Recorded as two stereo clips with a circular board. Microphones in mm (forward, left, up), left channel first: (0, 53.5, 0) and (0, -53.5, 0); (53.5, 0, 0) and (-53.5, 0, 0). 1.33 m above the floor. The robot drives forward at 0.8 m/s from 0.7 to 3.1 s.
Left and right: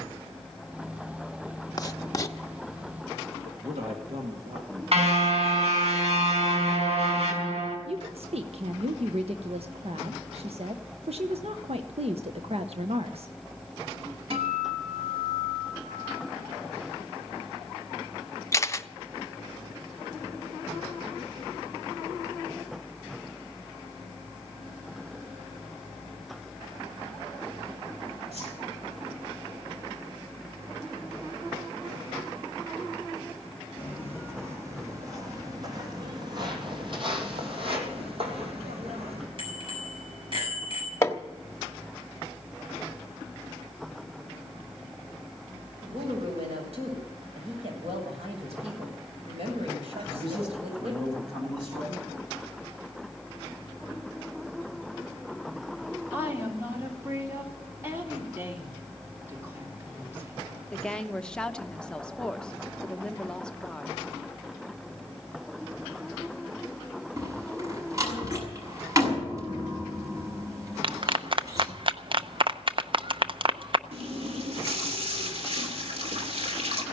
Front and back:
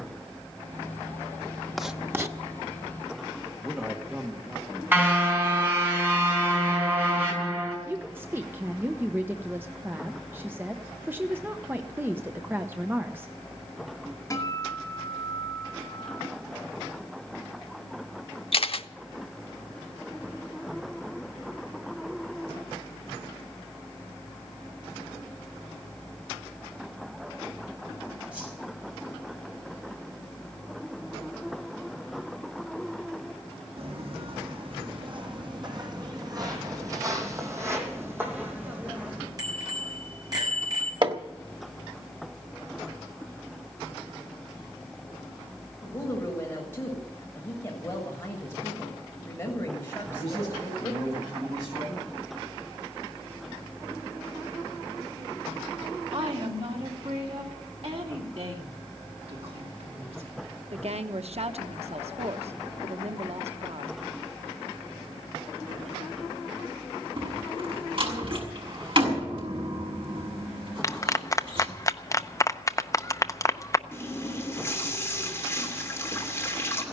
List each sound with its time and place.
1.8 s writing: 90° left, 0.8 m; by 2.4 s 135° left, 0.9 m
3.4 s a man speaking: 105° right, 2 m
4.9 s a car horn: 110° right, 4.5 m
7.9 s a woman speaking: 110° right, 0.9 m
14.3 s a guitar: 60° right, 2.5 m
18.5 s a camera shutter: 30° left, 0.6 m
28.3 s a whoosh: 100° right, 6 m
33.8 s footsteps: 160° right, 3.5 m; by 39.3 s 100° right, 4 m
39.4 s a bicycle bell: 130° right, 6 m
41.0 s hammering: 150° left, 1.2 m
45.8 s a woman speaking: 70° right, 7 m
50.0 s a man speaking: 125° right, 9 m
56.1 s a woman speaking: 160° right, 3.5 m
60.7 s a woman speaking: 175° left, 1.0 m
67.2 s a door slam: 145° right, 6.5 m
70.8 s a clap: 55° right, 0.6 m
73.9 s a running tap: 65° right, 2.5 m